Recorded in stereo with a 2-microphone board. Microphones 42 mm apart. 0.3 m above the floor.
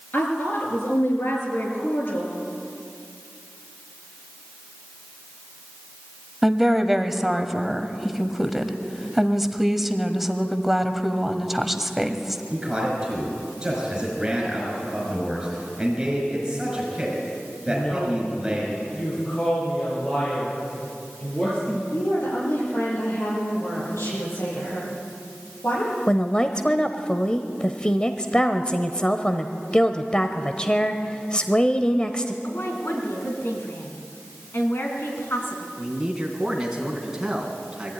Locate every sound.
0.1 s a woman speaking: 65° left (ahead or behind), 5 m
6.4 s a woman speaking: 5° right (ahead or behind), 1.3 m
12.5 s a man speaking: 15° right (ahead or behind), 5.5 m
17.6 s a woman speaking: 25° left (ahead or behind), 7.5 m
21.9 s a woman speaking: 70° left (ahead or behind), 9.5 m
26.1 s a woman speaking: 20° left (ahead or behind), 1.0 m
32.4 s a woman speaking: 65° left (ahead or behind), 3.5 m
35.8 s a man speaking: 15° right (ahead or behind), 3.5 m